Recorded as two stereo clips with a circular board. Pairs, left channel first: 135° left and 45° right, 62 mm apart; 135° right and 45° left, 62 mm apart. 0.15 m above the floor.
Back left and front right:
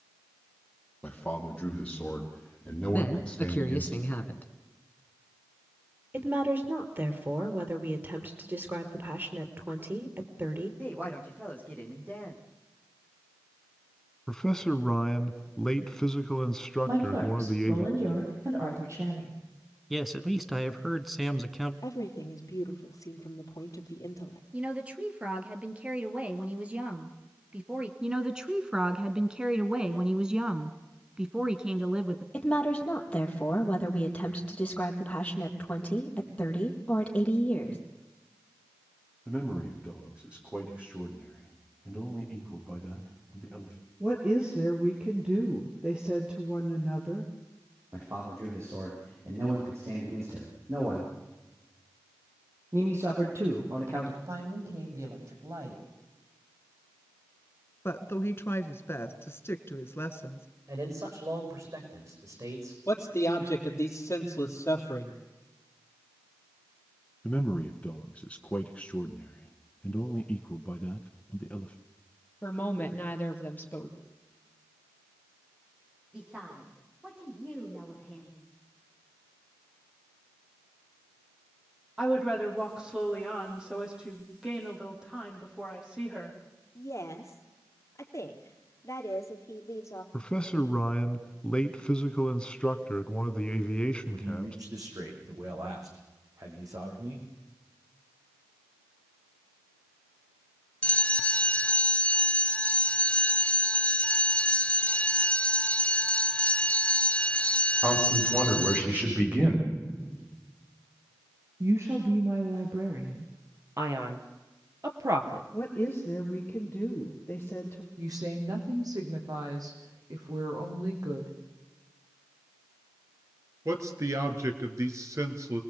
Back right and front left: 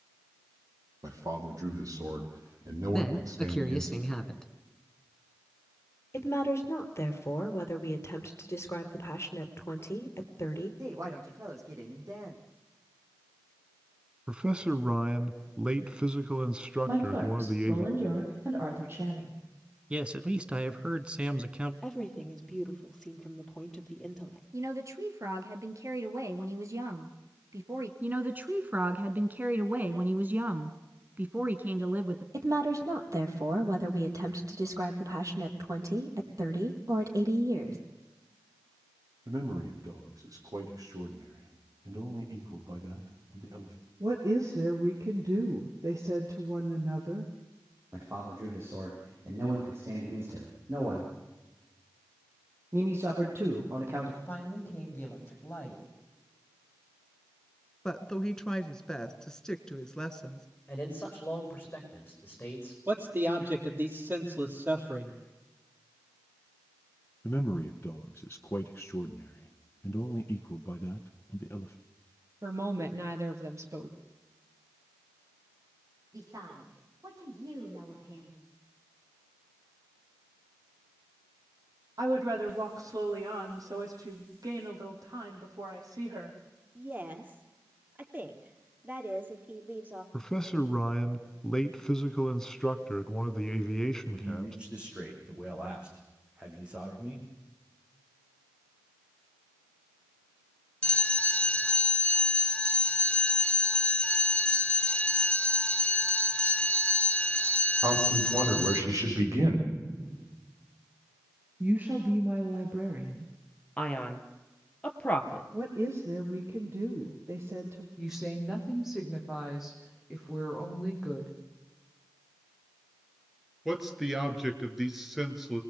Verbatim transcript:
My father drew his sword, and no one Then could a stand curious against thing him. happened. It matters not, therefore, whether we attempt to describe the passion at twenty, at thirty. Hey, why don't you fellas get in and dance? Professor Ryan, late physical My instructor at one of clerks, the Aviation. Roland York and Arthur Channing. Yes, at least I have heard Sam's account. Everything is beautiful seen from the point of the intellect. You know, the tree frog had been carried away when he was young. Before he, you know, the tree frog had been carried away when he was young. Before he came to live with the. It matters not, therefore, whether we attempt to describe the passion at twenty, at thirty, or at eighty years. The memory of dogs is quite extraordinary, and only equaled by that of the elephant. What is there we can do? They said to one another. My father drew his sword, and no one could stand against him. No one. Mimi suffered too, on account of. Finally came the electric light. But though he tried his best to stick to his lessons. And in such long perspectives, the states. What's the object of these senseless suffering? The memory of dogs is quite extraordinary, and only equaled by that of the elephant. For a moment, neither of them spoke. Besides, what do you know of him? I would rather walk slowly on so as to gain a little time before I see her. Yes, I think. That is, if he leaves off. Professor Ryan, late physical instructor at one of the aviation camps. To reach this strait, the whale asked, "Have you thought of me?" Constance wondered where she should begin. You shall be my librarian. Ion, a prophet. What is there we can do? They said to. You say nothing signifies if we're only good. What's the object of these senseless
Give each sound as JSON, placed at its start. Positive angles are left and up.
{"t": 1.0, "sound": "a man speaking", "azimuth_deg": 55, "distance_m": 5.0}
{"t": 2.9, "sound": "a man speaking", "azimuth_deg": 150, "distance_m": 1.8}
{"t": 6.1, "sound": "a woman speaking", "azimuth_deg": -95, "distance_m": 3.5}
{"t": 10.8, "sound": "a woman speaking", "azimuth_deg": 20, "distance_m": 6.0}
{"t": 14.3, "sound": "a man speaking", "azimuth_deg": 70, "distance_m": 1.3}
{"t": 16.9, "sound": "a woman speaking", "azimuth_deg": -5, "distance_m": 6.0}
{"t": 19.9, "sound": "a man speaking", "azimuth_deg": 50, "distance_m": 1.3}
{"t": 21.8, "sound": "a woman speaking", "azimuth_deg": 135, "distance_m": 3.0}
{"t": 24.5, "sound": "a woman speaking", "azimuth_deg": 25, "distance_m": 2.5}
{"t": 28.0, "sound": "a woman speaking", "azimuth_deg": 25, "distance_m": 1.1}
{"t": 32.3, "sound": "a woman speaking", "azimuth_deg": 65, "distance_m": 4.5}
{"t": 39.2, "sound": "a man speaking", "azimuth_deg": 30, "distance_m": 8.0}
{"t": 44.0, "sound": "a woman speaking", "azimuth_deg": 30, "distance_m": 3.0}
{"t": 47.9, "sound": "a man speaking", "azimuth_deg": 0, "distance_m": 7.5}
{"t": 52.7, "sound": "a man speaking", "azimuth_deg": 0, "distance_m": 4.5}
{"t": 54.3, "sound": "a woman speaking", "azimuth_deg": -75, "distance_m": 7.0}
{"t": 57.9, "sound": "a woman speaking", "azimuth_deg": 150, "distance_m": 1.8}
{"t": 60.7, "sound": "a man speaking", "azimuth_deg": -75, "distance_m": 8.0}
{"t": 62.9, "sound": "a man speaking", "azimuth_deg": 95, "distance_m": 3.5}
{"t": 67.2, "sound": "a man speaking", "azimuth_deg": -170, "distance_m": 1.5}
{"t": 72.4, "sound": "a woman speaking", "azimuth_deg": 75, "distance_m": 3.5}
{"t": 76.1, "sound": "a woman speaking", "azimuth_deg": 25, "distance_m": 8.5}
{"t": 82.0, "sound": "a woman speaking", "azimuth_deg": 35, "distance_m": 6.5}
{"t": 86.8, "sound": "a woman speaking", "azimuth_deg": 105, "distance_m": 3.5}
{"t": 90.1, "sound": "a man speaking", "azimuth_deg": 160, "distance_m": 1.5}
{"t": 94.1, "sound": "a man speaking", "azimuth_deg": -30, "distance_m": 7.0}
{"t": 100.8, "sound": "a bell", "azimuth_deg": 170, "distance_m": 0.6}
{"t": 107.8, "sound": "a man speaking", "azimuth_deg": 15, "distance_m": 8.5}
{"t": 111.6, "sound": "a woman speaking", "azimuth_deg": -10, "distance_m": 3.0}
{"t": 113.8, "sound": "a man speaking", "azimuth_deg": -70, "distance_m": 3.0}
{"t": 115.5, "sound": "a woman speaking", "azimuth_deg": 75, "distance_m": 3.5}
{"t": 118.0, "sound": "a woman speaking", "azimuth_deg": -40, "distance_m": 6.5}
{"t": 123.7, "sound": "a man speaking", "azimuth_deg": -40, "distance_m": 3.0}